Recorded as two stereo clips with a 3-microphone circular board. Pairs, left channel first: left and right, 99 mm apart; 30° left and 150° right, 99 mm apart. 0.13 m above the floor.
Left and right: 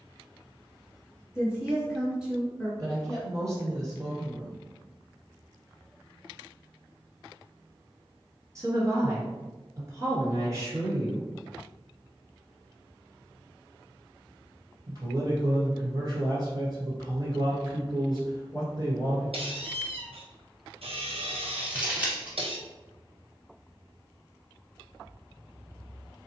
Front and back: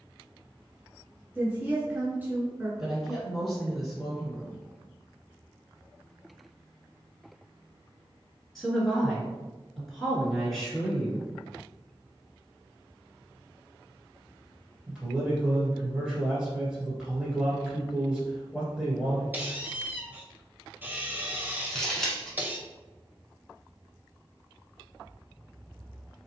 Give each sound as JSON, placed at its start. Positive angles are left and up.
{"t": 1.4, "sound": "a woman speaking", "azimuth_deg": -155, "distance_m": 1.7}
{"t": 2.8, "sound": "a woman speaking", "azimuth_deg": -65, "distance_m": 1.9}
{"t": 8.6, "sound": "a woman speaking", "azimuth_deg": -55, "distance_m": 1.8}
{"t": 14.9, "sound": "a man speaking", "azimuth_deg": -75, "distance_m": 1.5}
{"t": 19.3, "sound": "a squeak", "azimuth_deg": -80, "distance_m": 1.3}
{"t": 21.6, "sound": "crumpling", "azimuth_deg": -45, "distance_m": 1.5}